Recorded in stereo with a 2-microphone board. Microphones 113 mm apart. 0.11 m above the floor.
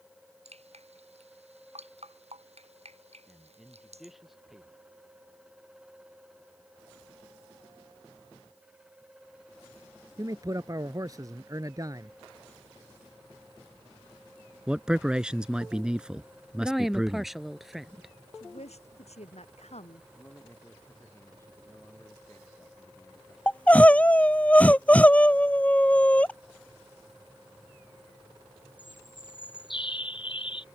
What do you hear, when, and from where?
0.5 s dripping: 70° right (ahead or behind)
3.3 s a man speaking: centre (ahead or behind)
10.2 s a man speaking: 35° right (ahead or behind)
14.7 s a man speaking: 10° right (ahead or behind)
16.6 s a woman speaking: centre (ahead or behind)
18.4 s a woman speaking: 75° left (ahead or behind)
20.1 s a man speaking: 20° left (ahead or behind)
23.5 s crying: 15° left (ahead or behind)
28.8 s a bird: 45° left (ahead or behind)